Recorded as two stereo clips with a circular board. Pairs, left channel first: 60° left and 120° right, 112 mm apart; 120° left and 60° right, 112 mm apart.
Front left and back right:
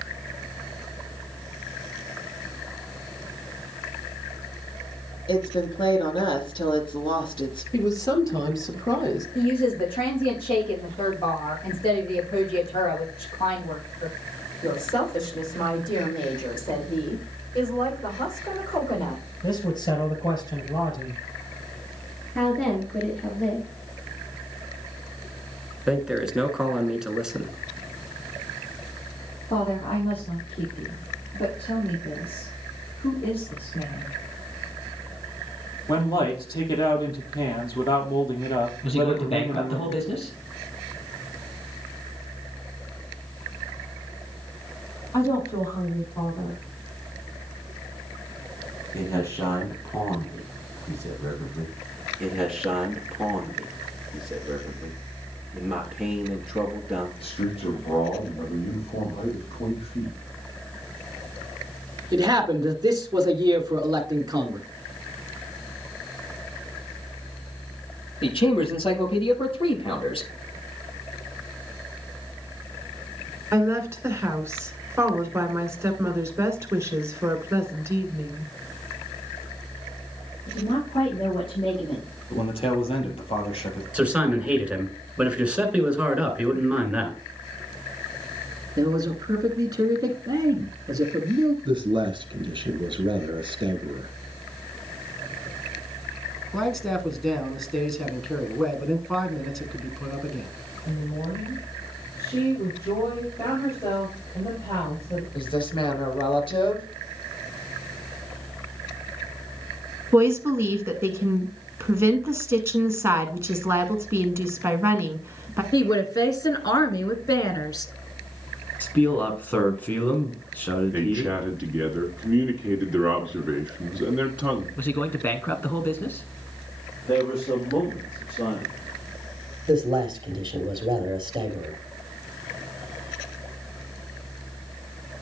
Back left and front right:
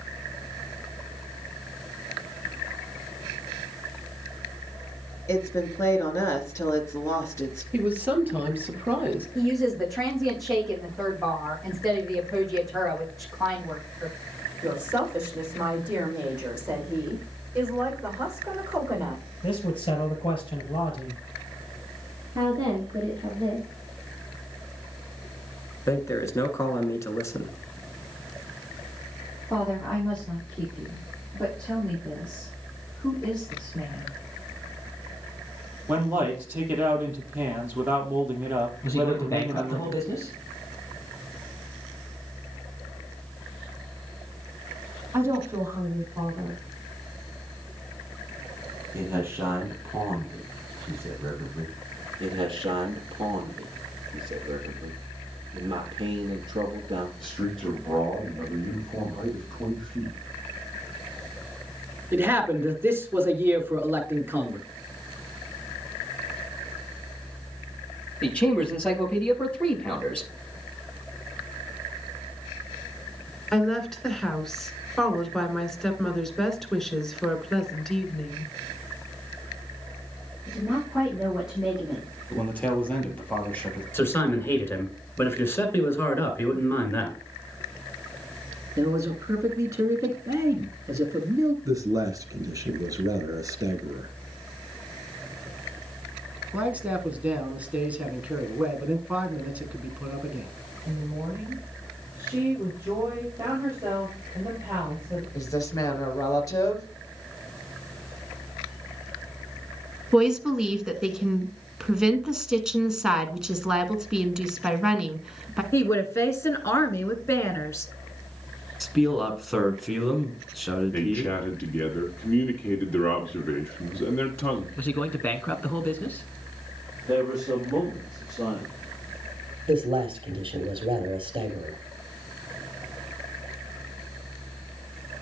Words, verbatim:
It's been played on us till it's lost its... He was sometimes surprised. He uses the transient shake in the third bar instead of the appoggiatura, which Kleinworth preferred. Your selfishness, my dear Major, said he, is like the husk on a coconut. This would settle the question of lodging. How then could it have lived? I think there is no call on me to listen. Father, I must not keep you, but tell me this. Who is this man? When liked, take it out into pans without molding it up. Was he going to bankrupt the whole business? I don't feel hungry, Father. It has shined upon me, she said reverently. It has shined upon me, he said reverently. In my pain and trouble down the streets are broad and of a uniform height of twenty feet. It happened that this was a year for electing Congress. The Chambers Encyclopedia for three pounders. I left the house, followed by my stepmother's best wishes for a pleasant evening. I did not quite know what to make of it. But when the tale was ended, the father shook it. Sir Simon hated him, but if Giuseppe was hard up, he wouldn't mind that. It was a perfectly terrific bang, as if a meal... This last condition was rather a staggerer. Flagstaff was down, the stage having carried away, but in five minutes it could be put up again. In the morning, she, with joy, found herself in the palace of... Is this man a relative? Boys believe that they can prevent the stitch in the side, which is liable to be induced by running. But he would have faced an army with banners. Spiel ab third Phelum, shouted he. They chatted together, communicated their observations and their tongues. Was he going to bankrupt the whole business? There were some moments of silence. This last condition was rather a staggerer.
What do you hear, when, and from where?
5.3 s a woman speaking: 65° left, 2.5 m
7.7 s a woman speaking: 10° left, 3 m
9.3 s a woman speaking: 30° left, 6.5 m
14.6 s a woman speaking: 20° left, 6 m
19.4 s a man speaking: 95° left, 2 m
22.4 s a woman speaking: 15° right, 2.5 m
25.9 s a man speaking: 160° left, 1.4 m
29.5 s a woman speaking: 40° left, 5 m
35.9 s a man speaking: 10° left, 4 m
38.8 s a man speaking: 60° left, 3.5 m
45.1 s a woman speaking: 5° left, 5 m
48.9 s a man speaking: 5° left, 5 m
52.2 s a man speaking: 30° right, 2 m
57.2 s a man speaking: 30° left, 4.5 m
62.1 s a man speaking: 110° right, 1.6 m
68.2 s a man speaking: 40° left, 3 m
73.5 s a woman speaking: 160° right, 1.7 m
80.5 s a woman speaking: 25° left, 6 m
82.3 s a man speaking: 45° left, 3.5 m
83.9 s a man speaking: 170° left, 2 m
88.8 s a man speaking: 100° right, 1.4 m
91.7 s a man speaking: 105° right, 2 m
96.5 s a man speaking: 20° right, 1.4 m
100.8 s a woman speaking: 5° left, 4.5 m
105.3 s a woman speaking: 70° left, 3 m
110.1 s a woman speaking: 135° right, 1.2 m
115.7 s a woman speaking: 75° left, 1.2 m
118.8 s a man speaking: 30° left, 1.7 m
120.9 s a man speaking: 170° left, 1.3 m
124.8 s a man speaking: 80° left, 1.1 m
127.1 s a man speaking: 20° left, 4.5 m
129.7 s a man speaking: 85° right, 2.5 m